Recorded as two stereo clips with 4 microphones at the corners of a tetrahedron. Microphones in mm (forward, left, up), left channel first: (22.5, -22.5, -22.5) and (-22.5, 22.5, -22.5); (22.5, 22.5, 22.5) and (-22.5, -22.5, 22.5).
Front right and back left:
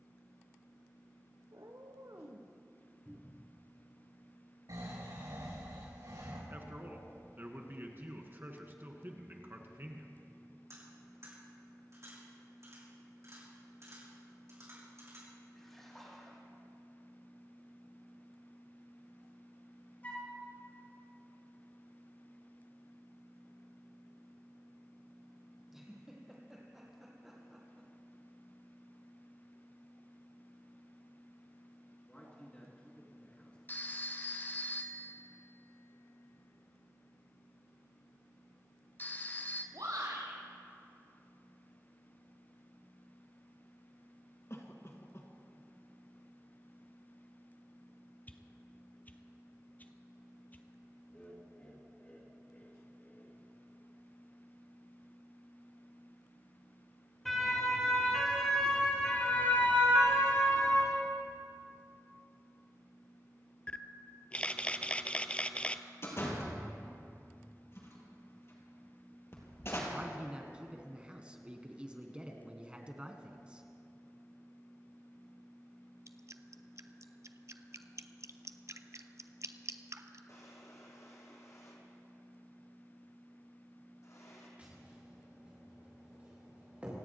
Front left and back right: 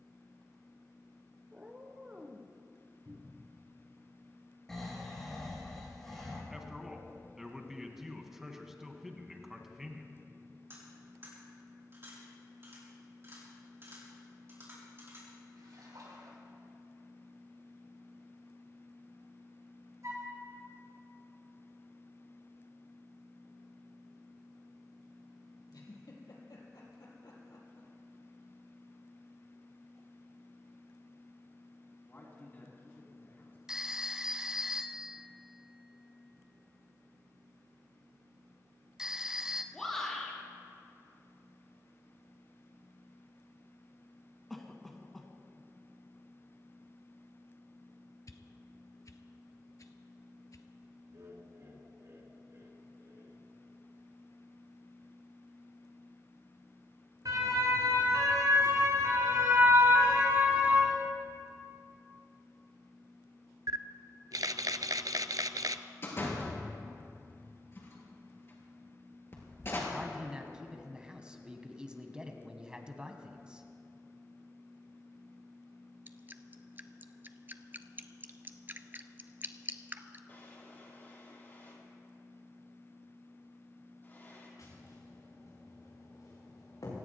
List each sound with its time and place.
1.5 s a cat meowing: 155° left, 2.0 m
3.0 s a cupboard door: 150° right, 5 m
4.7 s snoring: 130° left, 6 m
6.5 s a man speaking: 150° left, 1.7 m
10.7 s cutlery clinking: 175° left, 5.5 m
15.6 s a splash: 130° right, 4.5 m
20.0 s a flute: 105° right, 3.5 m
25.7 s a giggle: 50° left, 3 m
32.1 s a man speaking: 15° left, 2 m
33.7 s a phone ringing: 60° right, 0.8 m
39.7 s a shout: 130° left, 5 m
44.5 s a cough: 35° right, 1.8 m
48.3 s a whoosh: 15° left, 0.8 m
51.1 s laughter: 105° right, 2.5 m
57.2 s a siren: 135° right, 4.5 m; by 61.0 s 70° right, 3.5 m
63.7 s a camera shutter: 115° right, 0.5 m
66.0 s a door slam: straight ahead, 3 m
69.9 s a man speaking: 175° left, 1.3 m
76.1 s dripping: 170° left, 0.6 m
80.3 s a drawer: 10° right, 3 m
84.6 s tapping: 65° left, 6.5 m